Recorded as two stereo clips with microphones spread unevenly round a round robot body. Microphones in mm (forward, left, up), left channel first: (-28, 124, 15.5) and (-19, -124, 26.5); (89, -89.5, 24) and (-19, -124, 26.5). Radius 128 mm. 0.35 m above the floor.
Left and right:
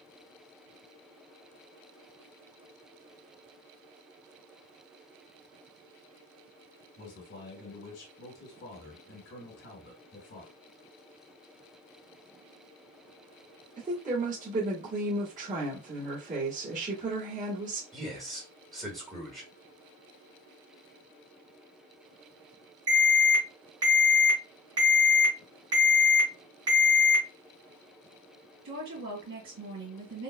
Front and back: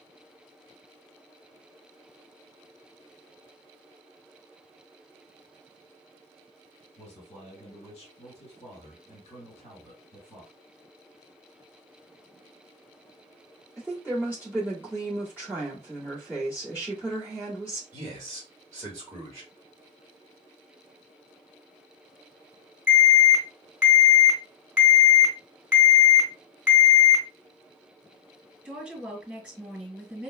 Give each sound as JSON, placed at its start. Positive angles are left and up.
{"t": 7.0, "sound": "a man speaking", "azimuth_deg": 55, "distance_m": 2.5}
{"t": 13.8, "sound": "a woman speaking", "azimuth_deg": -105, "distance_m": 1.6}
{"t": 17.9, "sound": "a man speaking", "azimuth_deg": -150, "distance_m": 1.3}
{"t": 22.9, "sound": "an alarm", "azimuth_deg": -90, "distance_m": 2.5}
{"t": 28.6, "sound": "a woman speaking", "azimuth_deg": -85, "distance_m": 2.5}